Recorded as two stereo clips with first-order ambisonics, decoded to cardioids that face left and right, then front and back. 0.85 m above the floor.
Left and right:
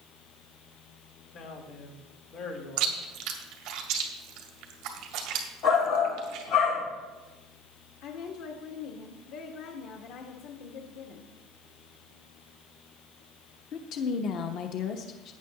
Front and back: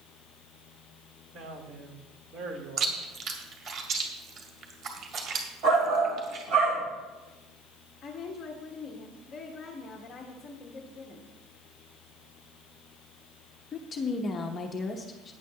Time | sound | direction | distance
1.3 | a man speaking | 135° left | 2.5 m
2.8 | chewing | 125° right | 1.9 m
5.6 | a shout | 130° left | 4 m
8.0 | a woman speaking | 60° left | 1.1 m
13.7 | a woman speaking | 65° left | 0.9 m